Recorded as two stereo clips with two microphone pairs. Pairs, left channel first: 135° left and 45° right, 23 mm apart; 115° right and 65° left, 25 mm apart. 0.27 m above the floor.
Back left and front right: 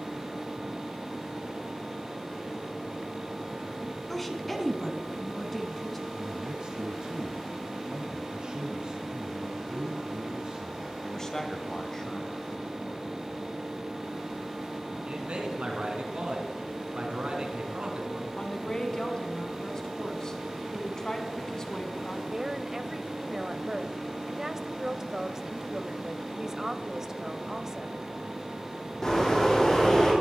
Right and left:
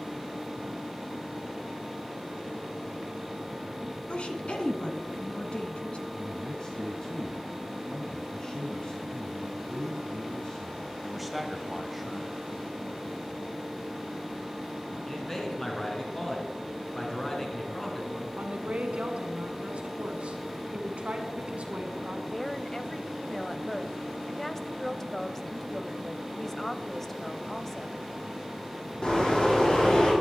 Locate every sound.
4.1 s a woman speaking: 140° right, 2 m
6.2 s a man speaking: 60° right, 1.4 m
11.0 s a man speaking: 160° left, 1.7 m
15.1 s a man speaking: 40° right, 3.5 m
18.4 s a woman speaking: 80° left, 2.5 m
22.3 s a woman speaking: 60° right, 1.0 m
29.0 s a car horn: 160° right, 7 m